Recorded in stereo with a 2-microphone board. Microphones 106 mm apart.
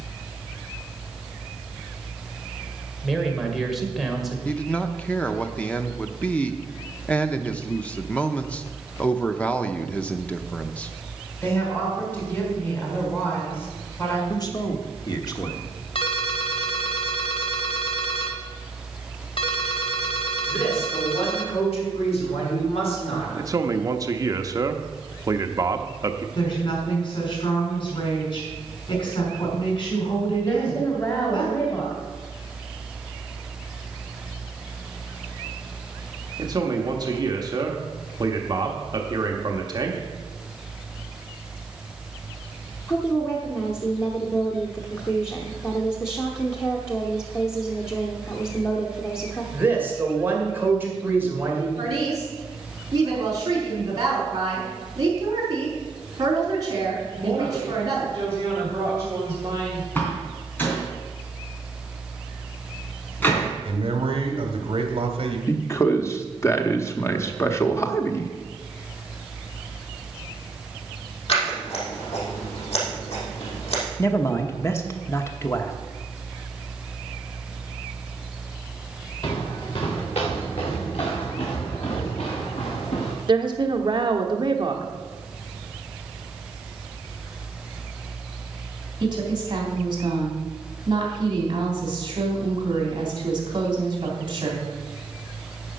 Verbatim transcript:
Mary, my dear, sit down. Sit. He did not care what the end would be, and in his lucid moments, overvalued his indifference. They have offered to give me other wives, but I... Who so? He exclaimed. This, the one cogent reason why we must not. It's only once a year, sir, pleaded Bob. Uh, There's nothing so strong as rage, except what makes you hold it in. There's been a row at River. It's only once a year, sir, pleaded Bob, appearing from the tank. Hope you will recognize the inevitability of the conclusion, that it was the shocking character of these places in the dream that was the motive for their suppression. This, the one cogent reason why we... Bernice, even while shrieking the battle cry, leaped to her feet, hurdled her chair, and reached for another. Josiana brought to one's mind. In memory of the great Lafayette. Because that is my special hobby. Never mind, best not to ask. There has been a row at the Ray Bar. He took his cap and was gone, not heeding Alice's shrill inquiry as to his clothes and his ruffled shirt.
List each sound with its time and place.
3.0 s a man speaking: centre (ahead or behind), 1.8 m
4.5 s a man speaking: 10° left (ahead or behind), 0.6 m
11.4 s a woman speaking: 15° left (ahead or behind), 4 m
14.3 s a man speaking: 40° left (ahead or behind), 1.3 m
15.9 s a ringtone: 60° left (ahead or behind), 1.1 m
20.4 s a woman speaking: 70° left (ahead or behind), 5 m
23.4 s a man speaking: 35° right (ahead or behind), 0.8 m
26.4 s a woman speaking: 55° left (ahead or behind), 5 m
30.5 s a woman speaking: 35° left (ahead or behind), 2 m
36.4 s a man speaking: 40° right (ahead or behind), 1.2 m
42.9 s a woman speaking: 25° left (ahead or behind), 1.1 m
49.5 s a woman speaking: 20° right (ahead or behind), 2.5 m
51.8 s a woman speaking: 35° right (ahead or behind), 4.5 m
57.2 s a woman speaking: 25° right (ahead or behind), 3 m
60.0 s a door slam: 15° left (ahead or behind), 3 m
63.6 s a man speaking: 60° right (ahead or behind), 1.6 m
65.5 s a man speaking: 25° left (ahead or behind), 1.0 m
71.3 s scissors: 65° left (ahead or behind), 5 m
74.0 s a man speaking: 25° left (ahead or behind), 1.0 m
79.2 s footsteps: 60° left (ahead or behind), 4 m; by 83.2 s 80° left, 2.5 m
83.3 s a woman speaking: 45° right (ahead or behind), 1.2 m
89.0 s a woman speaking: 45° right (ahead or behind), 3.5 m